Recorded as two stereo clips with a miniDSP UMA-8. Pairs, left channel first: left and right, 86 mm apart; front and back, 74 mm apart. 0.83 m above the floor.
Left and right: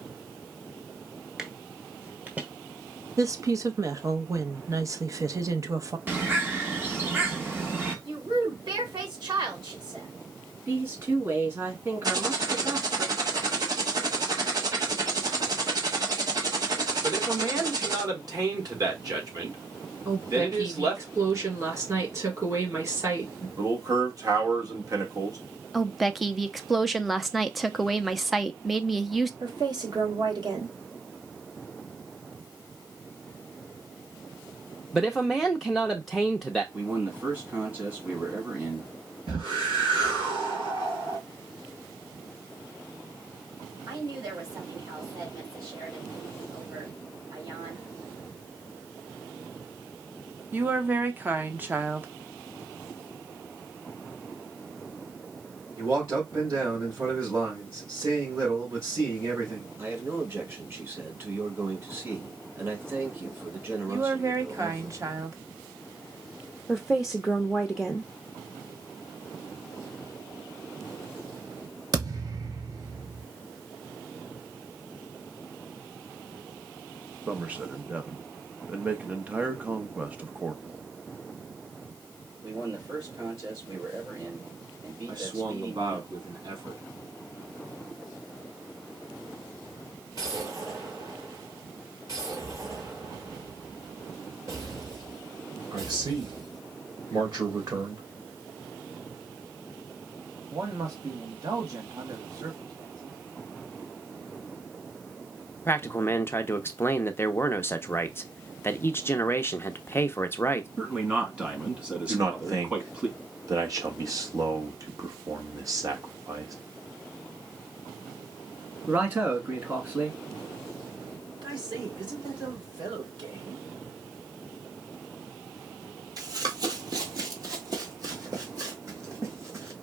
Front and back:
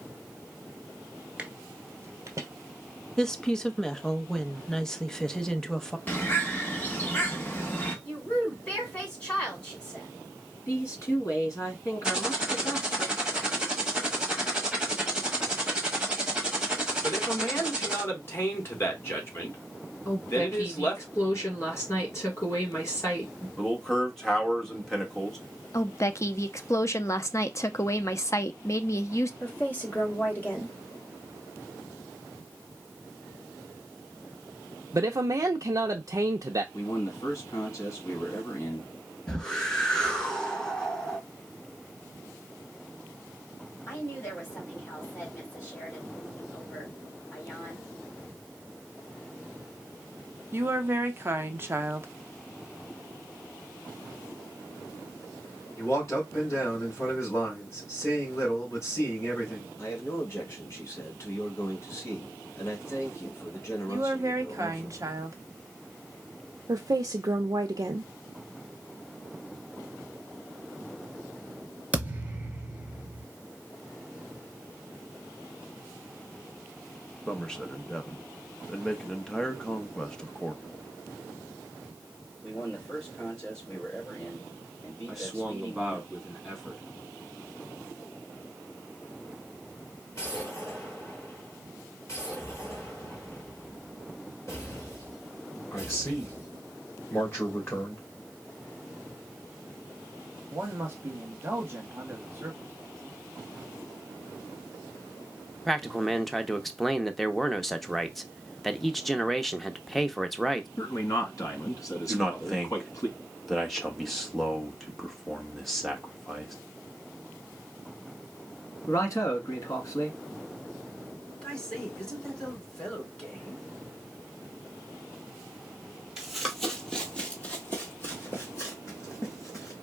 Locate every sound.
1.4 s footsteps: 160° right, 0.8 m; by 2.5 s 155° right, 1.2 m
3.2 s a woman speaking: 75° right, 0.6 m
6.1 s a bird: 40° right, 1.1 m
8.1 s a woman speaking: 70° right, 3 m
10.7 s a woman speaking: 35° right, 2 m
12.0 s typing on a keyboard: 100° right, 1.4 m
17.0 s a man speaking: 55° right, 1.6 m
20.1 s a woman speaking: 45° right, 3 m
23.6 s a man speaking: 80° right, 1.3 m
25.7 s a woman speaking: straight ahead, 0.5 m
29.4 s a woman speaking: 60° right, 1.7 m
34.9 s a man speaking: straight behind, 0.5 m
36.7 s a man speaking: 30° right, 1.6 m
39.3 s a whoosh: 75° right, 3 m
43.9 s a woman speaking: 55° right, 3 m
50.5 s a woman speaking: 140° right, 0.7 m
55.8 s a man speaking: 50° right, 3 m
59.8 s a man speaking: 35° right, 1.5 m
63.9 s a woman speaking: 140° right, 0.9 m
66.7 s a woman speaking: 175° right, 0.6 m
71.9 s a thud: 115° right, 1.2 m
77.3 s a man speaking: 60° right, 0.6 m
82.4 s a man speaking: 75° right, 3 m
85.1 s a man speaking: 90° right, 1.9 m
90.2 s an explosion: 50° right, 3.5 m
95.7 s a man speaking: 55° right, 2.5 m
100.5 s a man speaking: 120° right, 1.1 m
105.7 s a man speaking: 85° left, 0.5 m
110.8 s a man speaking: 25° right, 1.5 m
112.1 s a man speaking: 85° right, 1.3 m
118.9 s a man speaking: 30° right, 1.8 m
121.3 s a man speaking: 70° right, 3 m
126.2 s running footsteps: 100° right, 1.2 m; by 129.7 s 40° right, 2.5 m